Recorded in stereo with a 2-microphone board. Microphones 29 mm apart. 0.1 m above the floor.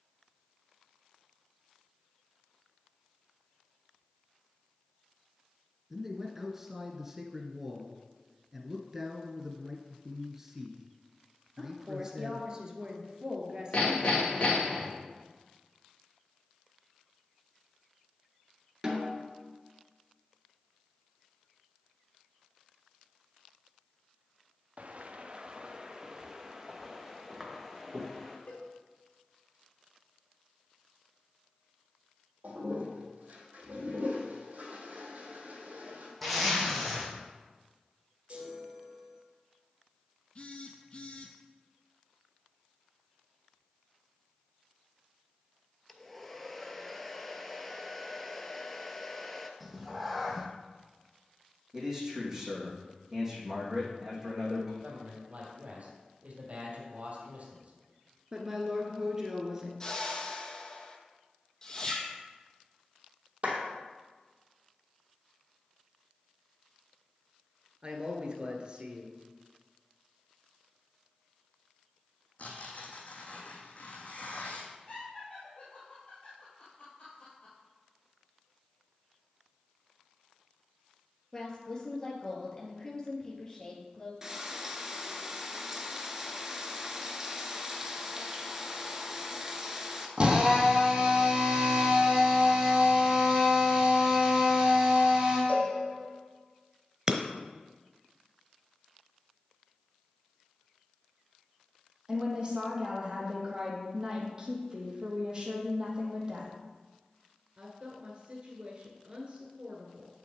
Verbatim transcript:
Then they went outside the sacred wall and looked down over the bright blue sea. Of course, the officers were in full dress. It is true, sir, answered Margaret, after another moment. Like dress is the badge of lost innocence. But my Lord Hojo was in. I am always glad to see you. Brass glistened like gold, and the crimson paper shade glowed. And when they saw Galahad, they cried, "Knight, keep thee, for we assure thee nothing but death." I felt my situation unsupportable.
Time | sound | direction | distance
5.9 | a man speaking | 15° right (ahead or behind) | 1.2 m
11.6 | a woman speaking | 30° right (ahead or behind) | 1.9 m
13.7 | hammering | 50° left (ahead or behind) | 2.5 m
18.8 | a snare drum | 20° right (ahead or behind) | 2.0 m
24.8 | footsteps | 50° right (ahead or behind) | 1.2 m
28.5 | a cowbell | 80° left | 3 m
32.4 | a toilet flushing | 65° right (ahead or behind) | 2.5 m
36.2 | a zipper | 5° left (ahead or behind) | 3.5 m
38.3 | a chime | 45° right (ahead or behind) | 2.5 m
40.4 | a phone buzzing | 40° left (ahead or behind) | 0.9 m
45.9 | a hair dryer | 5° left (ahead or behind) | 0.8 m
49.6 | a cat meowing | centre (ahead or behind) | 1.1 m
51.7 | a man speaking | 15° right (ahead or behind) | 4 m
54.8 | a man speaking | 50° right (ahead or behind) | 3 m
58.3 | a woman speaking | 20° right (ahead or behind) | 1.4 m
59.8 | a whoosh | 20° left (ahead or behind) | 1.0 m
63.4 | a clap | 50° right (ahead or behind) | 2.5 m
67.8 | a man speaking | 35° right (ahead or behind) | 1.5 m
72.4 | tearing paper | 55° left (ahead or behind) | 1.8 m
74.9 | laughter | 35° left (ahead or behind) | 2.5 m
81.3 | a woman speaking | 20° left (ahead or behind) | 2.5 m
84.2 | frying | 15° right (ahead or behind) | 1.3 m
90.2 | a drill | 30° right (ahead or behind) | 2 m
95.5 | a cowbell | 65° left (ahead or behind) | 2.5 m
97.1 | breaking glass | 25° right (ahead or behind) | 1.0 m
102.1 | a woman speaking | 25° right (ahead or behind) | 3 m
107.6 | a woman speaking | 35° right (ahead or behind) | 1.4 m